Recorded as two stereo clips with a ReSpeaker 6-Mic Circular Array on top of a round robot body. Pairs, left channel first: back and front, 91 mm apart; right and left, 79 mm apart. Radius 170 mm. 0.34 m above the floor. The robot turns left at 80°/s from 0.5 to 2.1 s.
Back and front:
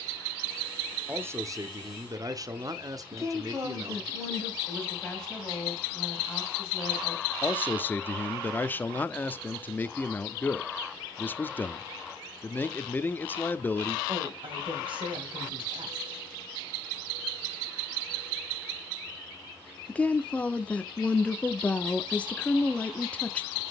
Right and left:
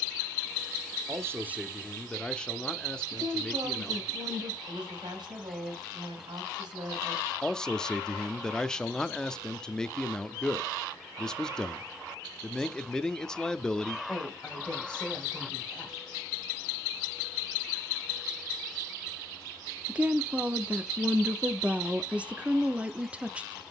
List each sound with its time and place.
1.1 s a man speaking: 65° left, 1.0 m; by 4.1 s 20° right, 1.0 m
3.1 s a woman speaking: 55° left, 3.5 m
4.7 s a woman speaking: 95° left, 3.5 m
7.4 s a man speaking: 160° right, 0.9 m
14.1 s a woman speaking: 10° right, 3 m
19.9 s a woman speaking: 135° left, 0.9 m